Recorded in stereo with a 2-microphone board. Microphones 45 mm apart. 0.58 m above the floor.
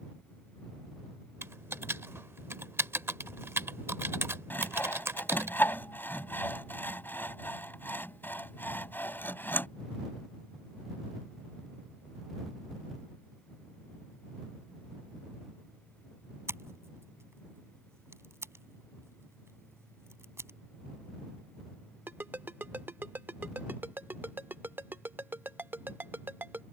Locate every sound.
1.4 s typing on a keyboard: 65° right (ahead or behind)
4.5 s sawing: 50° left (ahead or behind)
16.5 s scissors: 75° right (ahead or behind)
22.1 s a ringtone: 50° right (ahead or behind)